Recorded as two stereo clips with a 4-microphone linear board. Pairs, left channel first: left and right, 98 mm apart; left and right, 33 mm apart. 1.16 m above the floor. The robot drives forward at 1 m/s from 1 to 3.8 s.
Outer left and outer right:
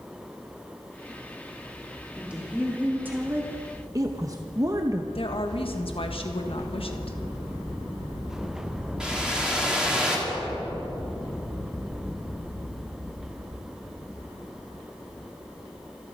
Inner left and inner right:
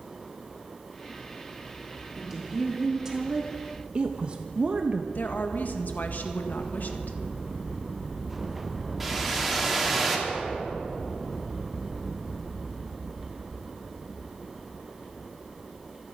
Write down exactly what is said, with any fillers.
Did you hear him tell it? It was wonderful. There are reasons why she would not wish it.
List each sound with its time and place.
2.2 s a woman speaking: 10° right (ahead or behind), 2.5 m; by 5.0 s 35° right (ahead or behind), 0.8 m
5.2 s a woman speaking: 65° left (ahead or behind), 1.6 m
9.0 s a whoosh: 5° right (ahead or behind), 2.5 m